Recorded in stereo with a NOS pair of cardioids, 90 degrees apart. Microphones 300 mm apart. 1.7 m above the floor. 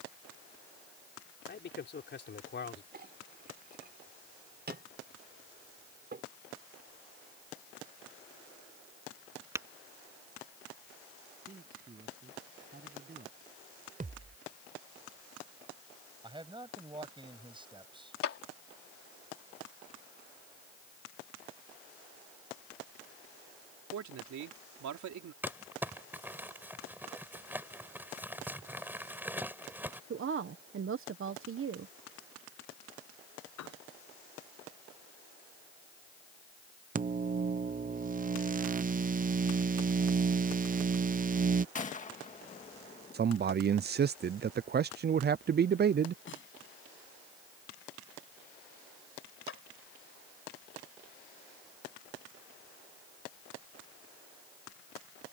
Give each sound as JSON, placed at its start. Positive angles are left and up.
{"t": 1.5, "sound": "a man speaking", "azimuth_deg": 35}
{"t": 2.9, "sound": "a clink", "azimuth_deg": -35}
{"t": 9.6, "sound": "tapping", "azimuth_deg": -10}
{"t": 11.5, "sound": "a man speaking", "azimuth_deg": -30}
{"t": 14.0, "sound": "a thud", "azimuth_deg": -25}
{"t": 16.2, "sound": "a man speaking", "azimuth_deg": -15}
{"t": 18.2, "sound": "a clap", "azimuth_deg": 50}
{"t": 23.9, "sound": "a man speaking", "azimuth_deg": -65}
{"t": 25.4, "sound": "crumpling", "azimuth_deg": -5}
{"t": 30.1, "sound": "a woman speaking", "azimuth_deg": -45}
{"t": 33.6, "sound": "a piano", "azimuth_deg": 65}
{"t": 37.0, "sound": "a microwave", "azimuth_deg": -30}
{"t": 41.8, "sound": "a gunshot", "azimuth_deg": 25}
{"t": 43.1, "sound": "a man speaking", "azimuth_deg": -35}
{"t": 46.3, "sound": "a snare drum", "azimuth_deg": 40}
{"t": 49.5, "sound": "a clap", "azimuth_deg": 45}